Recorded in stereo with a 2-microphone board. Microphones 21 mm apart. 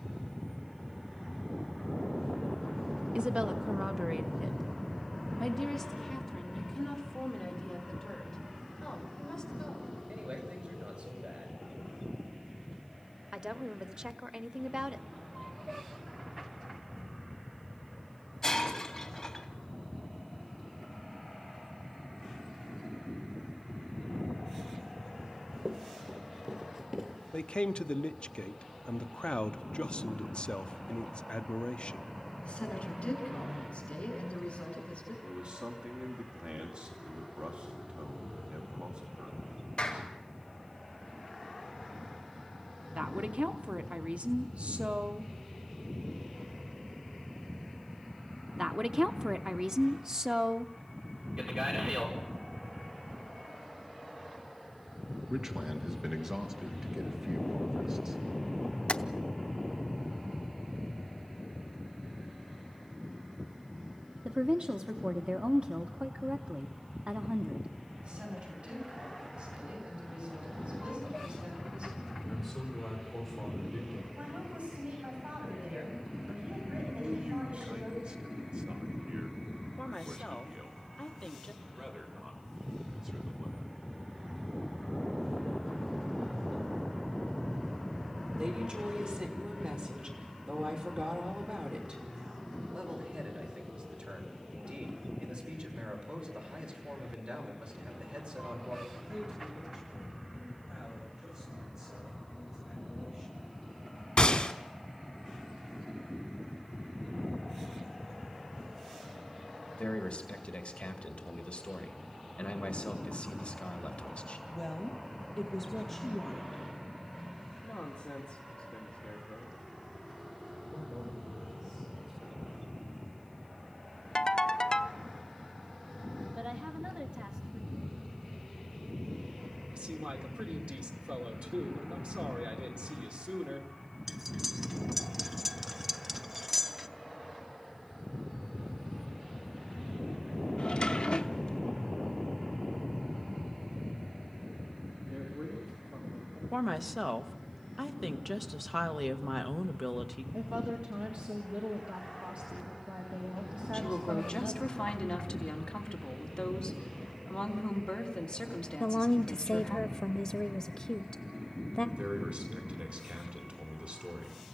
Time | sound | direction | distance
3.1 | a woman speaking | 65° right (ahead or behind) | 1.1 m
10.1 | a man speaking | 90° right | 7 m
13.3 | a woman speaking | 40° right (ahead or behind) | 0.7 m
18.4 | breaking glass | 20° left (ahead or behind) | 2.5 m
25.2 | running footsteps | 60° right (ahead or behind) | 3 m
27.3 | a man speaking | 55° left (ahead or behind) | 0.7 m
32.4 | a woman speaking | 65° left (ahead or behind) | 5.5 m
35.2 | a man speaking | 70° right (ahead or behind) | 2.5 m
39.8 | a clap | 45° left (ahead or behind) | 6 m
42.9 | a woman speaking | 80° right | 1.0 m
48.6 | a woman speaking | 40° right (ahead or behind) | 0.6 m
51.4 | a man speaking | 45° right (ahead or behind) | 4.5 m
55.3 | a man speaking | 30° right (ahead or behind) | 2.0 m
58.9 | tapping | 75° left (ahead or behind) | 0.7 m
64.2 | a woman speaking | 70° right (ahead or behind) | 1.0 m
68.0 | a woman speaking | 80° right | 9.5 m
72.3 | a man speaking | 10° right (ahead or behind) | 4.5 m
74.2 | a woman speaking | 80° right | 8 m
77.0 | a man speaking | 60° right (ahead or behind) | 2 m
79.8 | a woman speaking | 40° left (ahead or behind) | 1.8 m
81.6 | a man speaking | 25° right (ahead or behind) | 6.5 m
88.4 | a woman speaking | 55° right (ahead or behind) | 5.5 m
92.7 | a man speaking | 70° right (ahead or behind) | 5.5 m
98.9 | a man speaking | 35° right (ahead or behind) | 8.5 m
104.2 | a gunshot | 45° left (ahead or behind) | 1.5 m
109.8 | a man speaking | 65° left (ahead or behind) | 2.5 m
114.5 | a woman speaking | 5° left (ahead or behind) | 1.9 m
117.6 | a man speaking | 50° left (ahead or behind) | 2.5 m
120.7 | a man speaking | 40° right (ahead or behind) | 5.5 m
124.2 | a ringtone | 35° left (ahead or behind) | 0.5 m
126.3 | a woman speaking | 55° right (ahead or behind) | 2.5 m
129.7 | a man speaking | 90° right | 3 m
134.1 | cutlery clinking | 20° right (ahead or behind) | 0.6 m
140.6 | a drawer | 50° left (ahead or behind) | 1.2 m
145.1 | a man speaking | 40° right (ahead or behind) | 3.5 m
146.5 | a woman speaking | 10° right (ahead or behind) | 1.3 m
150.3 | a woman speaking | 75° right (ahead or behind) | 2 m
153.7 | a woman speaking | 40° left (ahead or behind) | 3.5 m
158.8 | a woman speaking | 40° left (ahead or behind) | 0.5 m
162.0 | a man speaking | 85° right | 4.5 m